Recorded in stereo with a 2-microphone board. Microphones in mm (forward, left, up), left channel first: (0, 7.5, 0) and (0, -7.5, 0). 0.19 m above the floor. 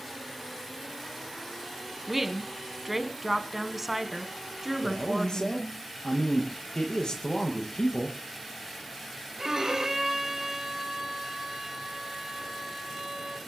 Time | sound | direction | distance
2.1 | a woman speaking | 15° right (ahead or behind) | 1.9 m
4.8 | a man speaking | 55° left (ahead or behind) | 6 m
9.4 | a violin | 65° right (ahead or behind) | 5.5 m